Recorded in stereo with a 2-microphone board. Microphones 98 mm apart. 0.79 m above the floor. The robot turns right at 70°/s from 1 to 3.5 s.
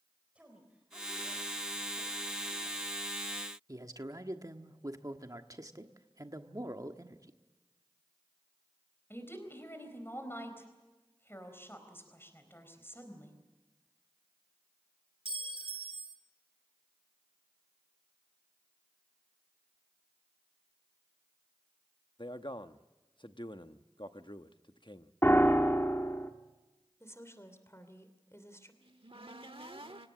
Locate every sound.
0.3 s a woman speaking: 10° right (ahead or behind), 4 m; by 2.9 s 35° right (ahead or behind), 4 m
3.7 s a man speaking: 35° right (ahead or behind), 1.4 m
9.1 s a woman speaking: 25° left (ahead or behind), 4 m
15.2 s a clink: 80° right, 2 m
22.2 s a man speaking: 55° left (ahead or behind), 0.9 m
25.2 s a piano: 25° left (ahead or behind), 1.3 m
27.0 s a woman speaking: 30° left (ahead or behind), 3 m
28.8 s a cupboard door: 65° right (ahead or behind), 1.2 m